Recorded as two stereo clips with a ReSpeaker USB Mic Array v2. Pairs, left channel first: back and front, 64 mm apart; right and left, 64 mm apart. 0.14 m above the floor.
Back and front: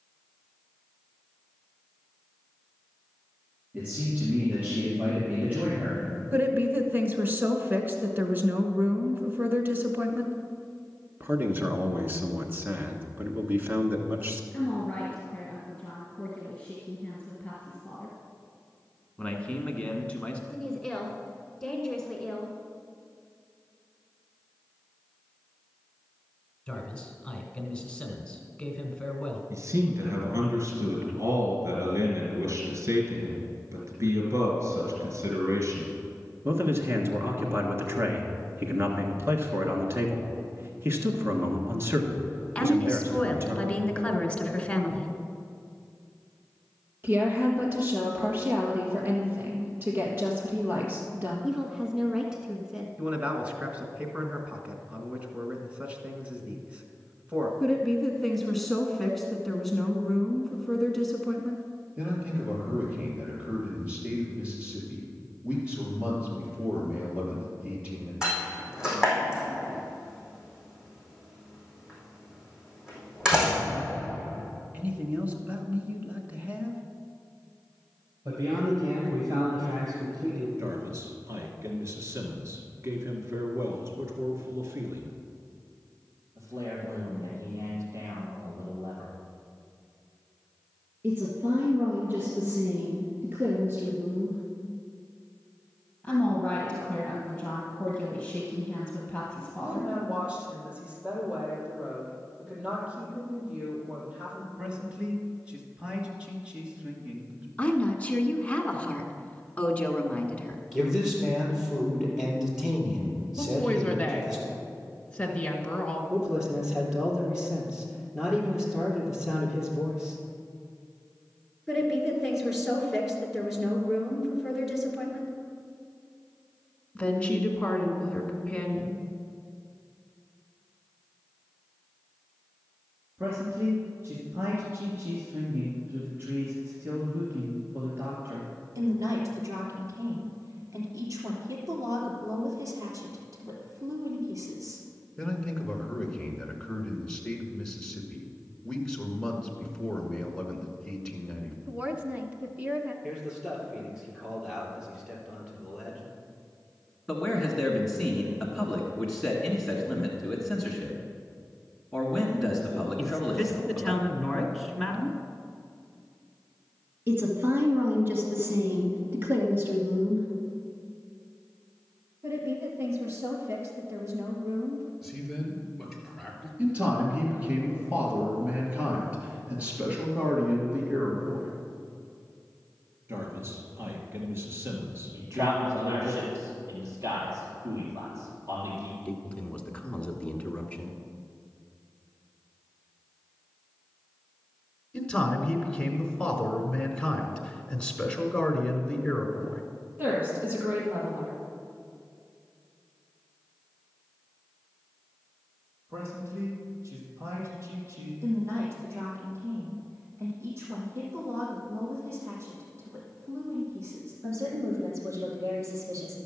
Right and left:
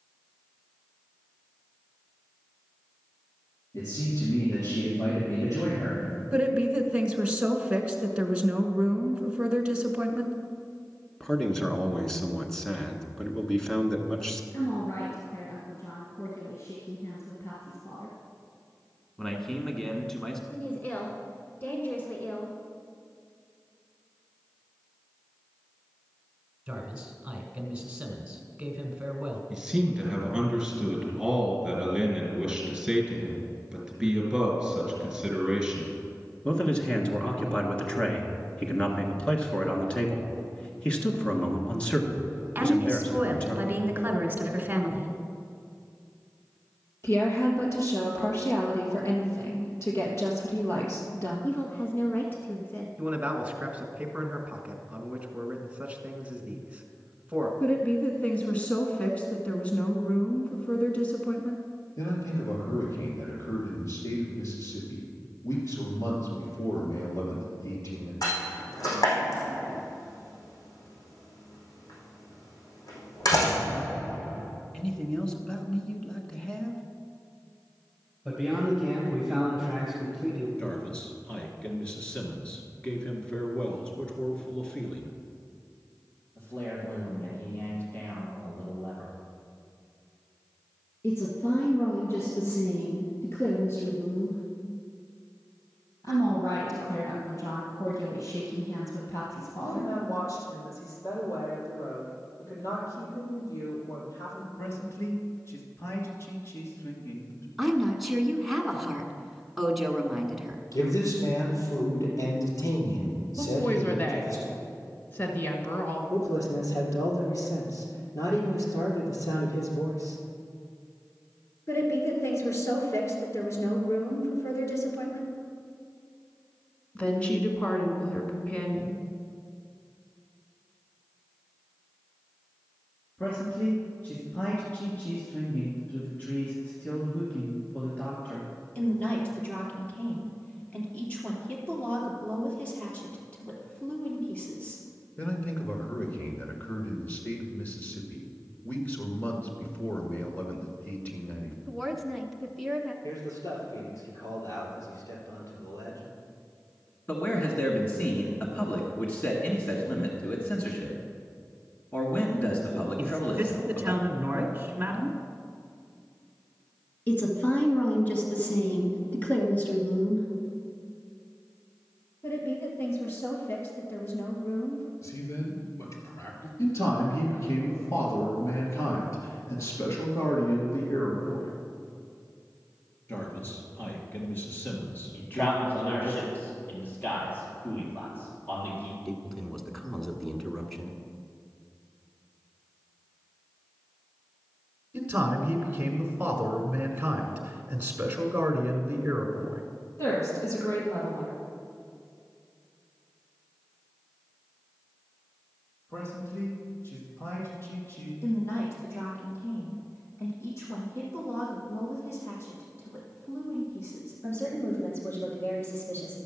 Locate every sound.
3.7 s a man speaking: 65° right, 4 m
6.3 s a woman speaking: 30° left, 1.3 m
11.2 s a man speaking: 15° right, 1.2 m
14.5 s a woman speaking: 115° right, 2 m
19.2 s a man speaking: 160° right, 1.1 m
20.5 s a woman speaking: 110° right, 1.6 m
26.7 s a man speaking: 135° left, 1.6 m
29.5 s a man speaking: 10° left, 2.5 m
36.5 s a man speaking: 25° right, 1.6 m
42.5 s a woman speaking: 120° left, 1.2 m
47.0 s a woman speaking: 50° right, 3 m
51.4 s a woman speaking: 70° right, 1.2 m
53.0 s a man speaking: 45° left, 1.3 m
57.6 s a woman speaking: 100° right, 1.1 m
62.0 s a man speaking: 70° right, 4 m
68.2 s a door slam: 80° right, 4.5 m
74.7 s a man speaking: 20° right, 1.4 m
78.2 s a man speaking: 5° right, 3 m
80.6 s a man speaking: 20° right, 1.8 m
86.3 s a man speaking: 35° right, 4.5 m
91.0 s a woman speaking: 45° right, 2.5 m
96.0 s a woman speaking: 100° right, 3 m
99.6 s a woman speaking: 70° right, 4 m
104.6 s a man speaking: 70° right, 2.5 m
107.6 s a woman speaking: 175° left, 1.1 m
110.7 s a man speaking: 85° right, 4 m
113.4 s a woman speaking: 115° right, 1.7 m
116.1 s a man speaking: 80° right, 3 m
121.7 s a woman speaking: 90° right, 2.5 m
127.0 s a woman speaking: 135° right, 1.6 m
133.2 s a man speaking: 30° right, 2.5 m
138.8 s a woman speaking: 20° right, 3 m
145.2 s a man speaking: 110° right, 1.7 m
151.7 s a woman speaking: straight ahead, 1.1 m
153.0 s a man speaking: 85° right, 3 m
157.1 s a man speaking: 100° right, 1.3 m
163.0 s a man speaking: 90° left, 1.4 m
167.1 s a woman speaking: 40° right, 2 m
172.2 s a woman speaking: 40° right, 2.5 m
175.0 s a man speaking: 90° right, 3 m
176.6 s a man speaking: 65° right, 3 m
183.1 s a man speaking: 35° right, 2.5 m
185.1 s a man speaking: 30° right, 4 m
189.1 s a man speaking: 175° right, 1.1 m
194.9 s a man speaking: 125° left, 1.2 m
200.0 s a woman speaking: 60° right, 4.5 m
205.9 s a man speaking: 40° right, 4 m
208.2 s a woman speaking: 45° right, 4.5 m
214.2 s a woman speaking: 35° right, 4 m